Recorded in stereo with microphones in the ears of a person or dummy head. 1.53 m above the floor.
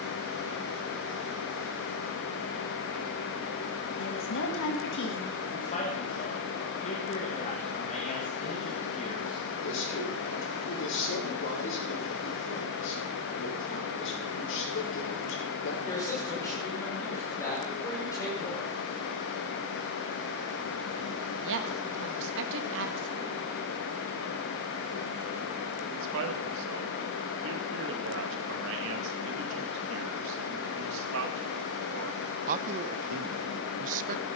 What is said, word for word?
There is no time for teasing. This kid, this sun-wise kid, your assistant should be removed. That before you take over. Yes, a respected ass. Spartacus, you appear to watch Iran's diligent peers whose popular opinion, respect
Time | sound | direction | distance
4.0 | a woman speaking | 80° left | 2.5 m
5.5 | a man speaking | 35° left (ahead or behind) | 2 m
9.6 | a man speaking | 65° left (ahead or behind) | 6 m
15.8 | a woman speaking | 15° left (ahead or behind) | 6 m
21.4 | a woman speaking | 70° right (ahead or behind) | 1.8 m
25.9 | a man speaking | 70° right (ahead or behind) | 2 m
32.5 | a man speaking | 45° right (ahead or behind) | 0.9 m